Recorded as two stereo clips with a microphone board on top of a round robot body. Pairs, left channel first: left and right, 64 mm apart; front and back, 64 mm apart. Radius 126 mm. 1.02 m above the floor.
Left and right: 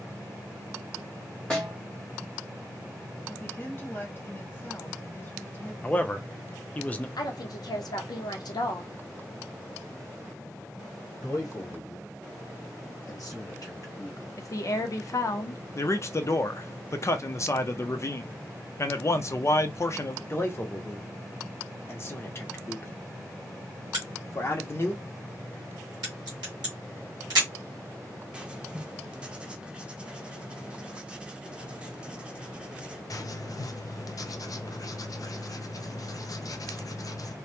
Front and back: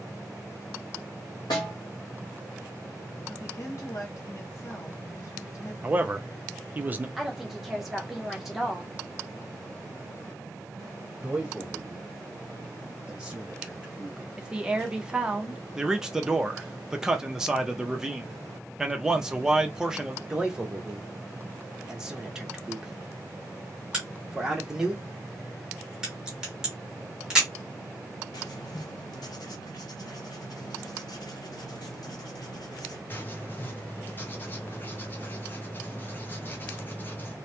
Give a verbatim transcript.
Intellect in itself. However, he was. N I don't think he cares about being liked at all. If the air be foul. They reached the door, the cut in the side of the ravine, and at once a wide portion of. And soon it turned to weeping. For out of the new.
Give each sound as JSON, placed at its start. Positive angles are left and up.
{"t": 1.5, "sound": "a snare drum", "azimuth_deg": 15, "distance_m": 1.1}
{"t": 3.3, "sound": "a woman speaking", "azimuth_deg": 35, "distance_m": 1.4}
{"t": 5.8, "sound": "a man speaking", "azimuth_deg": 140, "distance_m": 0.6}
{"t": 7.2, "sound": "a woman speaking", "azimuth_deg": 95, "distance_m": 0.8}
{"t": 11.2, "sound": "a man speaking", "azimuth_deg": 100, "distance_m": 1.2}
{"t": 14.4, "sound": "a woman speaking", "azimuth_deg": 105, "distance_m": 0.6}
{"t": 15.8, "sound": "a man speaking", "azimuth_deg": 100, "distance_m": 0.6}
{"t": 20.3, "sound": "a man speaking", "azimuth_deg": 105, "distance_m": 0.9}
{"t": 23.9, "sound": "a crack", "azimuth_deg": -100, "distance_m": 0.7}
{"t": 28.3, "sound": "writing", "azimuth_deg": -15, "distance_m": 0.7}
{"t": 33.1, "sound": "writing", "azimuth_deg": 60, "distance_m": 0.5}